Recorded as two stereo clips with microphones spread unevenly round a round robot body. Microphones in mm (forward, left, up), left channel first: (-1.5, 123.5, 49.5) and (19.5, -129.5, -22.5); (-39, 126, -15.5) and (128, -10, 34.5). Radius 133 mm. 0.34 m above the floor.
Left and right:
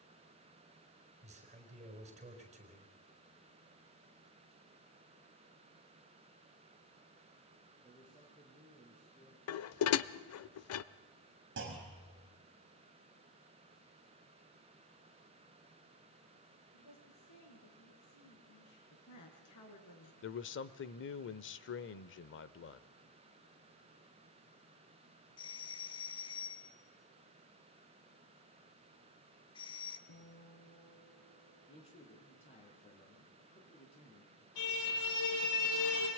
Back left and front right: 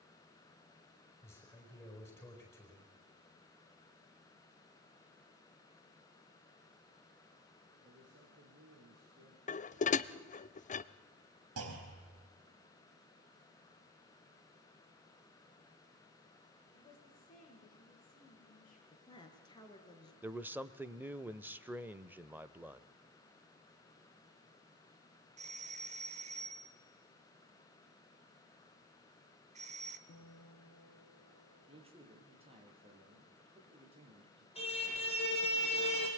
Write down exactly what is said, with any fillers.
This idea was torture to him. There was something new and strange in my blood. The intruder retired for a moment, quickly returning.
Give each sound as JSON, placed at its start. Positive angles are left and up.
{"t": 1.2, "sound": "a man speaking", "azimuth_deg": -145, "distance_m": 4.5}
{"t": 7.8, "sound": "a man speaking", "azimuth_deg": 0, "distance_m": 6.0}
{"t": 9.5, "sound": "dishes clattering", "azimuth_deg": 125, "distance_m": 0.7}
{"t": 11.6, "sound": "a clunk", "azimuth_deg": -40, "distance_m": 5.0}
{"t": 16.7, "sound": "a woman speaking", "azimuth_deg": 95, "distance_m": 8.0}
{"t": 18.9, "sound": "a woman speaking", "azimuth_deg": 75, "distance_m": 4.5}
{"t": 20.2, "sound": "a man speaking", "azimuth_deg": 55, "distance_m": 1.0}
{"t": 25.4, "sound": "a doorbell", "azimuth_deg": 10, "distance_m": 1.3}
{"t": 30.1, "sound": "a guitar", "azimuth_deg": 100, "distance_m": 5.0}
{"t": 31.7, "sound": "a man speaking", "azimuth_deg": 25, "distance_m": 7.5}
{"t": 34.5, "sound": "a car horn", "azimuth_deg": 80, "distance_m": 6.0}